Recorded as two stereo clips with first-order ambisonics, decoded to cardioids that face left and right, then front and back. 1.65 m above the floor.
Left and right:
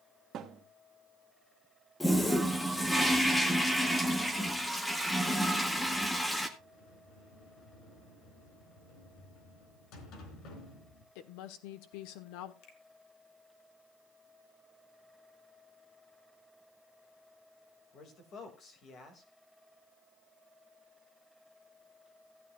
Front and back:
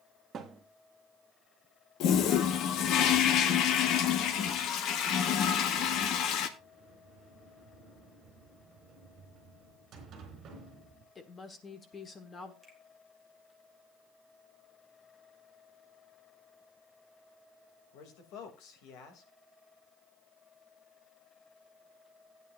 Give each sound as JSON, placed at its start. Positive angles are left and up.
{"t": 0.3, "sound": "a thud", "azimuth_deg": -125, "distance_m": 1.2}
{"t": 2.0, "sound": "a toilet flushing", "azimuth_deg": 5, "distance_m": 1.0}
{"t": 6.6, "sound": "a sliding door", "azimuth_deg": 125, "distance_m": 3.5}
{"t": 11.2, "sound": "a woman speaking", "azimuth_deg": 70, "distance_m": 1.2}
{"t": 12.6, "sound": "a finger snap", "azimuth_deg": 80, "distance_m": 2.0}
{"t": 17.9, "sound": "a man speaking", "azimuth_deg": 35, "distance_m": 2.5}